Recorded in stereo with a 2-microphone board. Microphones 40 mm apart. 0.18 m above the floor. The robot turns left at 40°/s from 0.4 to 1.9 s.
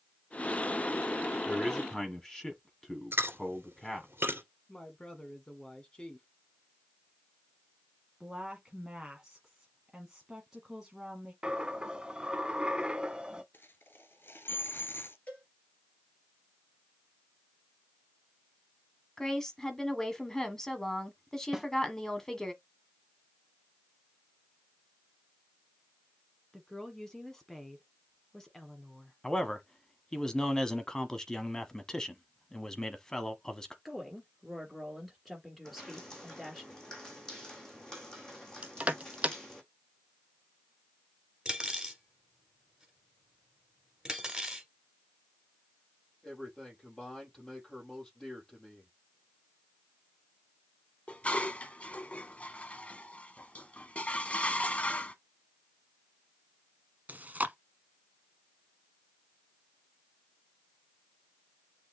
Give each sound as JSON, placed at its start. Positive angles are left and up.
{"t": 1.5, "sound": "a man speaking", "side_deg": 5, "distance_m": 1.4}
{"t": 3.1, "sound": "chewing", "side_deg": -70, "distance_m": 2.5}
{"t": 4.7, "sound": "a woman speaking", "side_deg": 25, "distance_m": 1.1}
{"t": 8.2, "sound": "a woman speaking", "side_deg": -10, "distance_m": 1.6}
{"t": 11.4, "sound": "a dropped coin", "side_deg": -25, "distance_m": 0.7}
{"t": 13.5, "sound": "a dropped coin", "side_deg": 60, "distance_m": 1.5}
{"t": 15.3, "sound": "a cowbell", "side_deg": 35, "distance_m": 5.0}
{"t": 19.2, "sound": "a woman speaking", "side_deg": 15, "distance_m": 1.3}
{"t": 21.5, "sound": "a snare drum", "side_deg": -10, "distance_m": 0.8}
{"t": 26.5, "sound": "a woman speaking", "side_deg": 10, "distance_m": 1.2}
{"t": 29.2, "sound": "a man speaking", "side_deg": 15, "distance_m": 1.1}
{"t": 33.9, "sound": "a woman speaking", "side_deg": 0, "distance_m": 3.5}
{"t": 35.6, "sound": "dripping", "side_deg": 20, "distance_m": 4.5}
{"t": 38.6, "sound": "crushing", "side_deg": -30, "distance_m": 1.1}
{"t": 41.5, "sound": "cutlery clinking", "side_deg": -20, "distance_m": 1.7}
{"t": 46.2, "sound": "a man speaking", "side_deg": 20, "distance_m": 4.5}
{"t": 51.1, "sound": "dishes clattering", "side_deg": 30, "distance_m": 1.0}
{"t": 57.1, "sound": "chewing", "side_deg": -45, "distance_m": 1.1}